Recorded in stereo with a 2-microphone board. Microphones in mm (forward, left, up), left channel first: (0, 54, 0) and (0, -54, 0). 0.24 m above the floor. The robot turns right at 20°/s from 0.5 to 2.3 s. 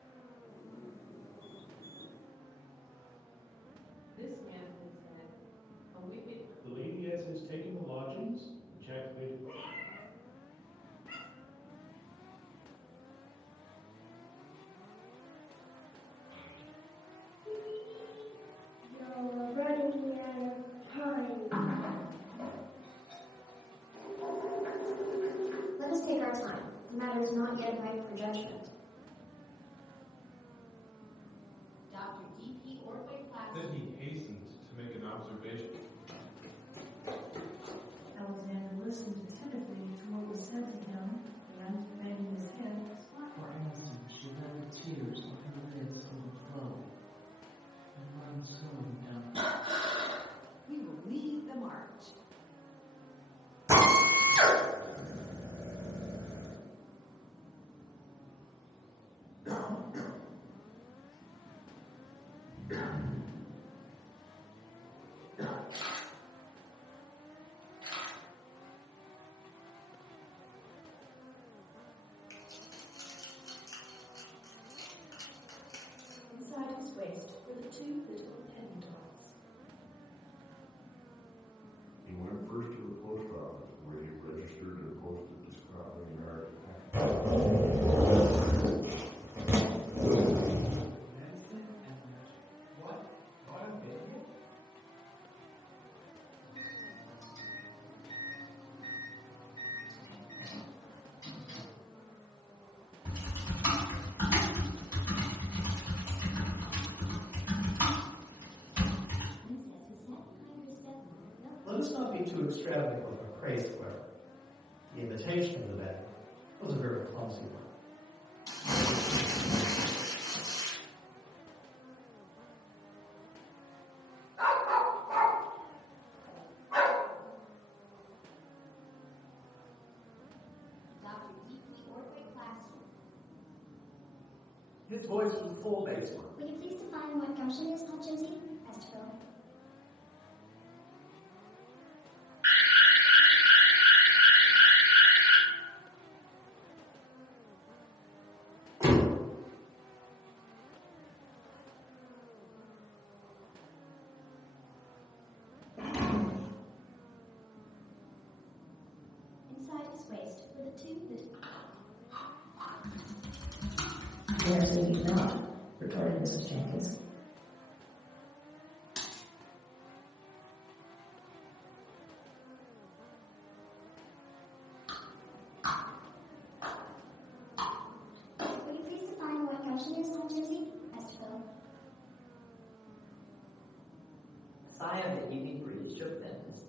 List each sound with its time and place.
4.1 s a woman speaking: 35° right (ahead or behind), 1.6 m
6.6 s a man speaking: 30° right (ahead or behind), 1.4 m
9.4 s a cat meowing: 15° left (ahead or behind), 0.8 m
16.3 s a child speaking: 40° left (ahead or behind), 1.5 m
21.5 s a running tap: 10° right (ahead or behind), 0.6 m
25.8 s a woman speaking: 20° right (ahead or behind), 1.0 m
31.8 s a woman speaking: 5° right (ahead or behind), 2.0 m
33.5 s a man speaking: 5° left (ahead or behind), 1.5 m
35.7 s running footsteps: centre (ahead or behind), 1.5 m; by 38.1 s 60° left (ahead or behind), 1.4 m
38.1 s a woman speaking: 35° right (ahead or behind), 1.8 m
43.4 s a woman speaking: 35° right (ahead or behind), 1.3 m
49.3 s breathing: 70° right (ahead or behind), 0.7 m
50.7 s a woman speaking: centre (ahead or behind), 1.6 m
53.7 s a drill: 30° right (ahead or behind), 0.9 m
59.5 s a cough: centre (ahead or behind), 1.3 m
65.7 s a camera shutter: 50° right (ahead or behind), 0.7 m
72.3 s keys jangling: 35° left (ahead or behind), 0.7 m
76.3 s a woman speaking: 10° right (ahead or behind), 2.0 m
82.0 s a man speaking: 30° left (ahead or behind), 1.7 m
86.9 s a zipper: 25° right (ahead or behind), 0.7 m
91.0 s a man speaking: 25° right (ahead or behind), 1.4 m
92.7 s a man speaking: 25° right (ahead or behind), 1.6 m
96.4 s a microwave: 35° left (ahead or behind), 1.2 m
103.0 s typing on a keyboard: 25° right (ahead or behind), 1.7 m
109.4 s a woman speaking: 10° right (ahead or behind), 1.6 m
111.6 s a man speaking: 30° right (ahead or behind), 1.8 m
118.5 s crumpling: 40° left (ahead or behind), 0.6 m
124.4 s a dog barking: 30° right (ahead or behind), 1.5 m
130.9 s a woman speaking: 35° left (ahead or behind), 1.1 m
134.9 s a man speaking: 20° left (ahead or behind), 1.2 m
136.4 s a woman speaking: centre (ahead or behind), 1.1 m
142.4 s an alarm: 30° right (ahead or behind), 0.8 m
148.8 s a door slam: 25° right (ahead or behind), 1.1 m
155.8 s a thud: 5° left (ahead or behind), 1.2 m
159.5 s a woman speaking: 5° left (ahead or behind), 1.5 m
161.3 s chewing: 5° right (ahead or behind), 1.5 m
162.8 s typing on a keyboard: 40° left (ahead or behind), 0.6 m
164.3 s a woman speaking: 20° right (ahead or behind), 1.2 m
169.0 s a dropped coin: 5° left (ahead or behind), 1.0 m
174.9 s a clap: 45° right (ahead or behind), 1.0 m
178.6 s a woman speaking: 35° left (ahead or behind), 1.7 m
184.7 s a man speaking: 25° right (ahead or behind), 1.5 m